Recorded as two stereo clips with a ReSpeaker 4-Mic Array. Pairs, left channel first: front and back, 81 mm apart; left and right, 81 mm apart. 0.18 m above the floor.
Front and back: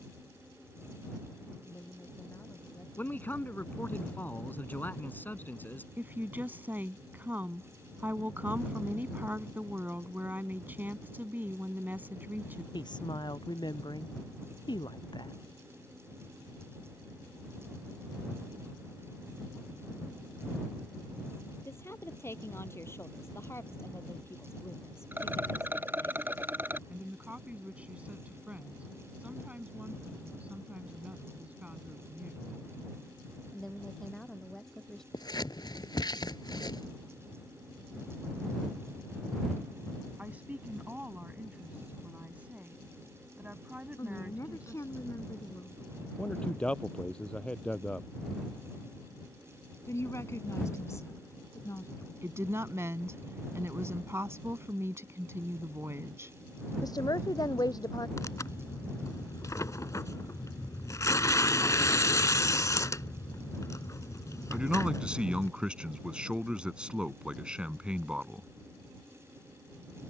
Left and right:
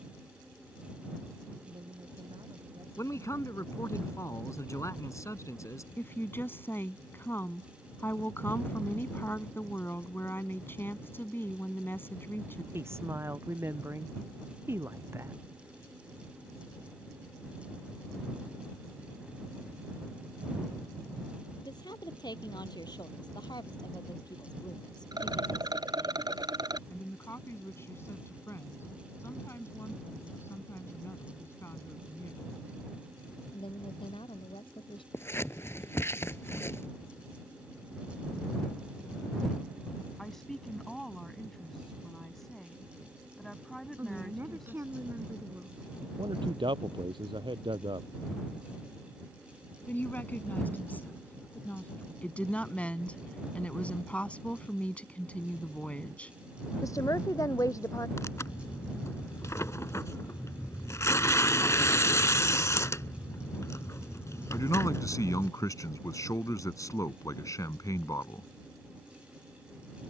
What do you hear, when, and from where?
1.6 s a woman speaking: 65° right; by 2.9 s 55° right
3.0 s a man speaking: 60° left
6.0 s a woman speaking: 130° left
12.7 s a woman speaking: 30° right
21.6 s a woman speaking: 60° left
25.1 s a rattle: 115° right
26.9 s a woman speaking: 115° left
33.5 s a woman speaking: 85° left
35.1 s scissors: 30° left
40.2 s a woman speaking: 165° left
44.0 s a woman speaking: 35° right
46.2 s a man speaking: 75° right
49.9 s a woman speaking: 30° left
52.2 s a woman speaking: 150° left
56.8 s a woman speaking: 40° left
58.2 s tearing paper: 40° left
64.5 s a man speaking: 105° left